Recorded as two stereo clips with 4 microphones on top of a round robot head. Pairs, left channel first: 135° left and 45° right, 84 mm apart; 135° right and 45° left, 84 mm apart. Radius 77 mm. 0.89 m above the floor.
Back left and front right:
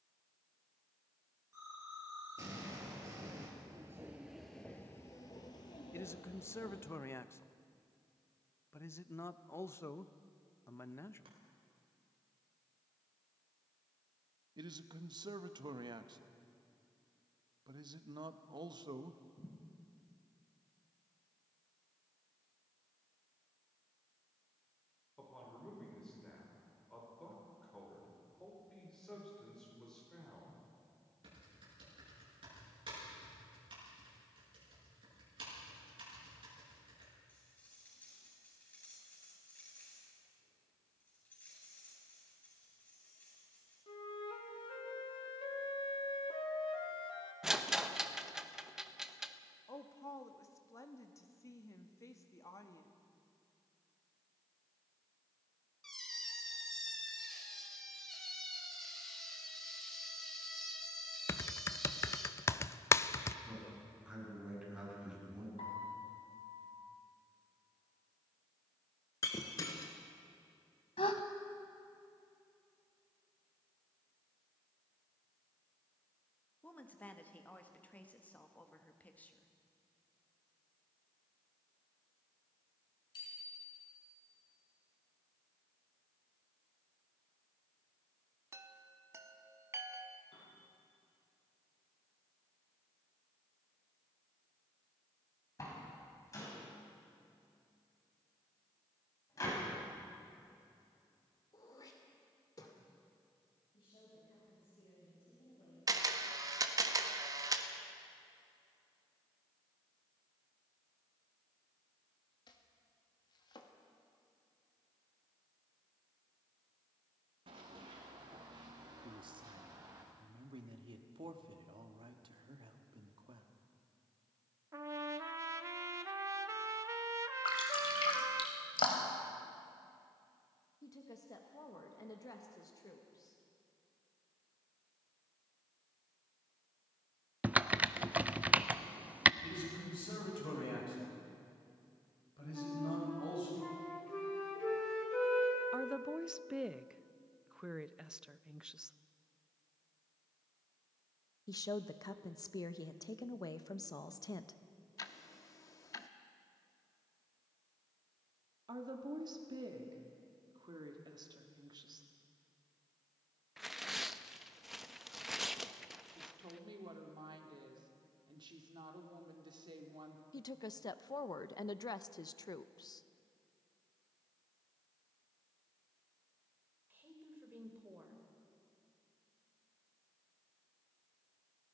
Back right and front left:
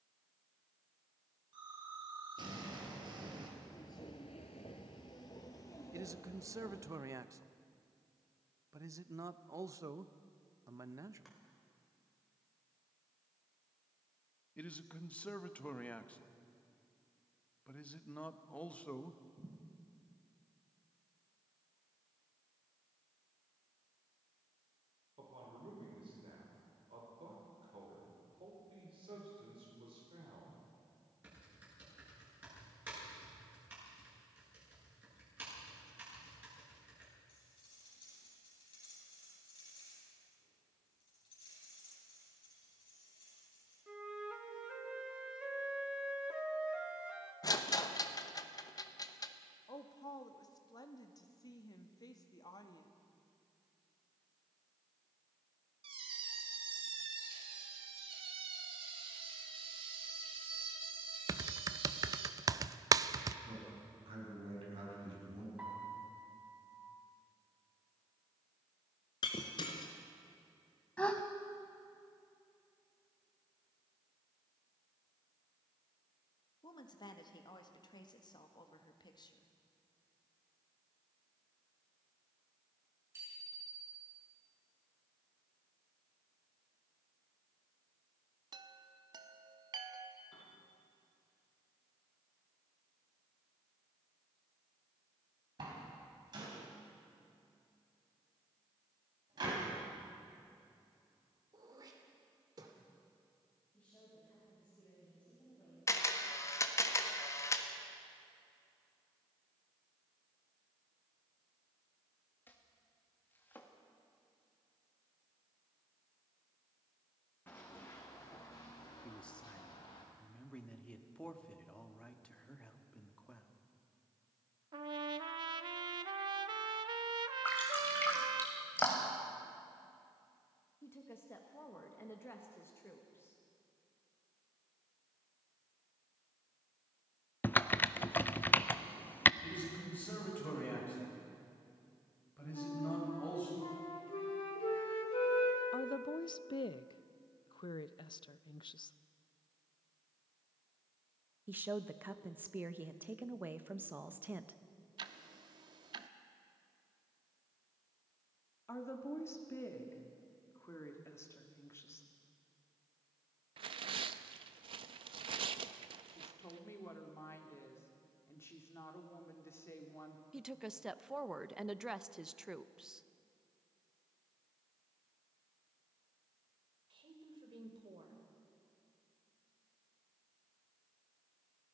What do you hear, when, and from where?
1.5 s an explosion: 10° left, 4 m
3.6 s footsteps: 90° right, 1.1 m; by 6.9 s 160° left, 2.0 m
5.9 s a man speaking: 85° left, 0.7 m
11.2 s chopping: 45° right, 3.5 m
14.6 s a man speaking: 60° right, 1.0 m
19.4 s a thud: 85° left, 3.5 m
25.2 s a man speaking: 55° left, 4.5 m
31.2 s typing on a keyboard: 20° right, 9 m
37.3 s cutlery clinking: 155° right, 10 m
43.9 s a flute: 125° left, 1.8 m
47.4 s a rattle: 125° right, 1.3 m
49.7 s a woman speaking: 175° right, 1.5 m
55.8 s a squeak: 50° left, 2.5 m
61.3 s typing on a keyboard: 85° left, 0.6 m
63.5 s a man speaking: 35° left, 8 m
65.6 s a piano: 120° left, 4.5 m
69.2 s breaking glass: 170° right, 1.4 m
71.0 s a gasp: 150° left, 1.0 m
76.6 s a woman speaking: 155° right, 1.8 m
83.1 s a bicycle bell: 105° left, 8 m
88.5 s a chime: 10° left, 1.3 m
90.3 s a piano: 135° left, 8.5 m
95.6 s a door slam: 85° left, 5.5 m
101.5 s throat clearing: 90° left, 2.5 m
103.7 s a woman speaking: 150° left, 7 m
105.9 s a camera shutter: 85° right, 1.5 m
112.5 s chopping: 160° left, 2.0 m
117.5 s running footsteps: 65° right, 3 m; by 120.0 s 100° right, 4 m
119.0 s a man speaking: 60° right, 1.6 m
124.7 s a trumpet: 10° left, 0.7 m
127.5 s dripping: 160° left, 2.5 m
130.8 s a woman speaking: 170° left, 1.6 m
137.4 s typing on a keyboard: 95° right, 0.6 m
139.4 s a man speaking: 155° left, 6 m
142.5 s a flute: 150° right, 3.5 m
145.7 s a woman speaking: 125° right, 0.5 m
151.5 s a woman speaking: 110° left, 0.9 m
155.0 s ticking: 85° left, 0.7 m
158.7 s a woman speaking: 75° right, 2.0 m
163.6 s tearing paper: 45° left, 0.7 m
166.1 s a woman speaking: 75° right, 2.0 m
170.3 s a woman speaking: 125° left, 0.6 m
176.9 s a woman speaking: 25° left, 3 m